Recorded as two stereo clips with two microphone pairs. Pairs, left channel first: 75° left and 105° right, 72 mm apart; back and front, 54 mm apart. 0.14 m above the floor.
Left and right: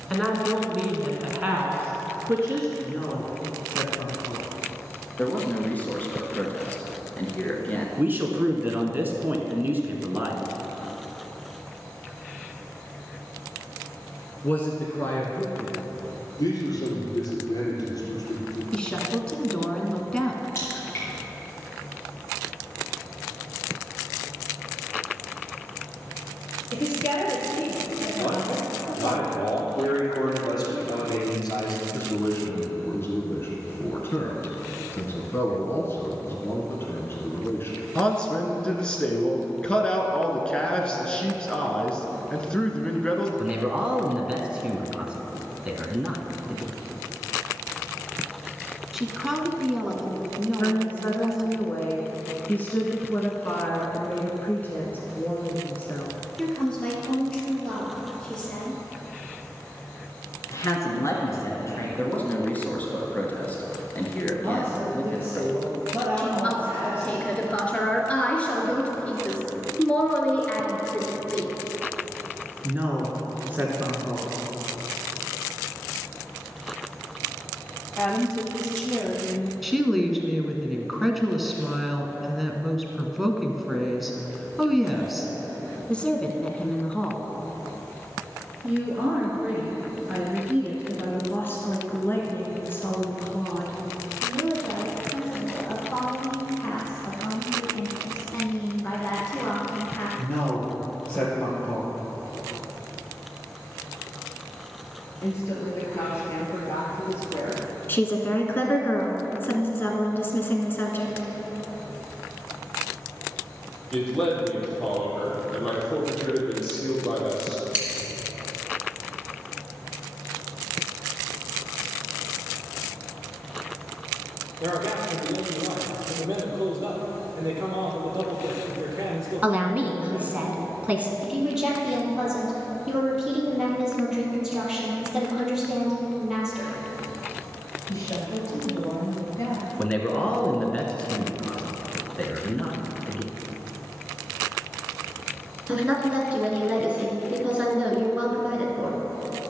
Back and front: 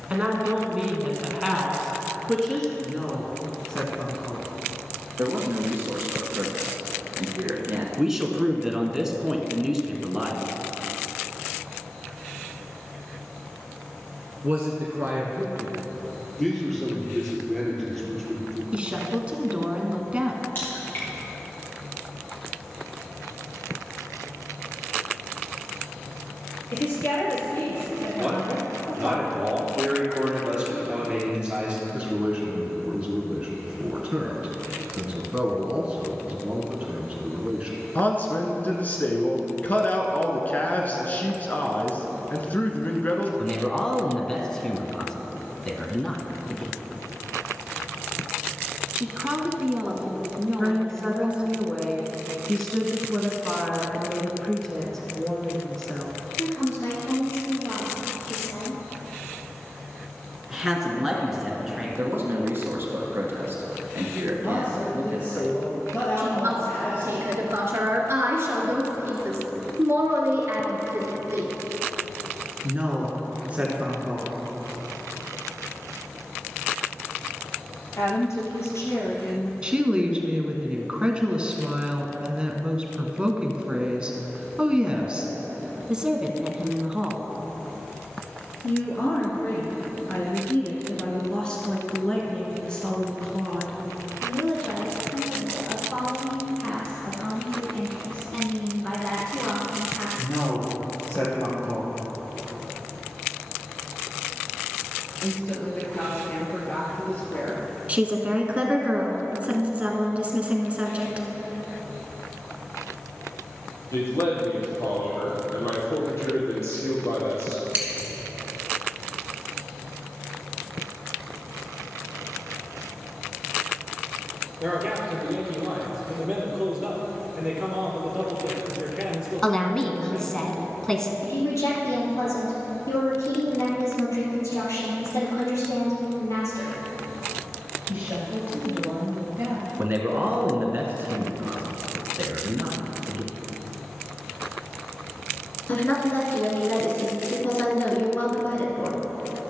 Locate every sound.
0.1 s a woman speaking: 10° right, 1.6 m; by 2.7 s 115° right, 2.0 m
2.8 s a man speaking: 115° left, 1.7 m
5.2 s a man speaking: 15° left, 1.8 m
8.0 s a man speaking: 80° right, 1.2 m
14.4 s a man speaking: 30° left, 1.3 m
16.4 s a man speaking: 95° left, 3 m
18.7 s a woman speaking: 20° left, 1.2 m
20.6 s a crack: 130° left, 2.5 m
26.7 s a woman speaking: 140° left, 3.5 m
28.2 s a man speaking: 75° left, 3 m
31.9 s a man speaking: 55° left, 1.7 m
38.0 s a man speaking: 145° left, 1.3 m
43.4 s a man speaking: 145° right, 1.1 m
48.9 s a woman speaking: 30° right, 1.1 m
50.6 s a woman speaking: 105° left, 1.1 m
56.4 s a woman speaking: 150° left, 3 m
60.5 s a woman speaking: 80° left, 1.6 m
62.0 s a man speaking: 15° left, 1.9 m
64.4 s a man speaking: 165° right, 3 m
66.2 s a woman speaking: 5° left, 2.0 m
72.6 s a man speaking: 55° right, 2 m
78.0 s a woman speaking: 155° left, 3 m
79.6 s a woman speaking: 25° right, 1.1 m
85.9 s a woman speaking: 40° left, 1.1 m
88.6 s a woman speaking: 165° right, 1.8 m
91.3 s a woman speaking: 115° left, 2 m
94.2 s a woman speaking: 115° left, 2 m
100.2 s a man speaking: 145° left, 3 m
105.2 s a woman speaking: 125° left, 3 m
107.9 s a woman speaking: 40° left, 1.3 m
113.9 s a man speaking: 155° left, 3.5 m
117.7 s scissors: 45° right, 2 m
124.6 s a man speaking: 75° right, 2.0 m
129.4 s a woman speaking: 125° right, 1.1 m
131.2 s a woman speaking: 175° left, 3.5 m
137.9 s a woman speaking: 35° left, 2.5 m
139.8 s a man speaking: 10° left, 1.5 m
145.7 s a woman speaking: 165° right, 2 m